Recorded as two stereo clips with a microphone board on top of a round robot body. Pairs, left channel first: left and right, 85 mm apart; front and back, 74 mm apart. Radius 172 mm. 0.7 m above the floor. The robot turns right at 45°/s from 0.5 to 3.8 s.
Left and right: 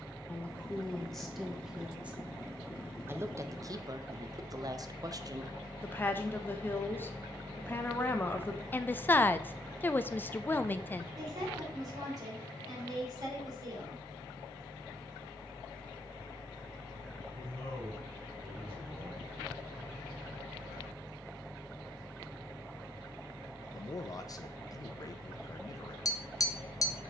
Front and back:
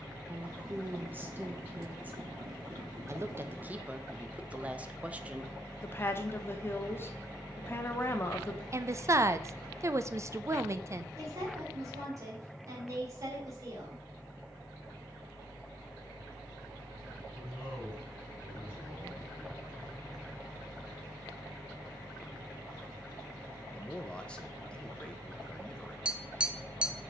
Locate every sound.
0.3 s a woman speaking: 140° left, 1.1 m; by 2.2 s 140° right, 1.1 m
3.1 s a woman speaking: 145° right, 1.0 m; by 5.6 s 115° right, 1.0 m
5.8 s a woman speaking: 35° left, 1.2 m
8.7 s a woman speaking: 150° left, 0.7 m
11.2 s a woman speaking: 135° right, 3.5 m
17.4 s a man speaking: 110° right, 5.5 m
23.7 s a man speaking: 70° left, 1.0 m
26.1 s tapping: 110° left, 1.2 m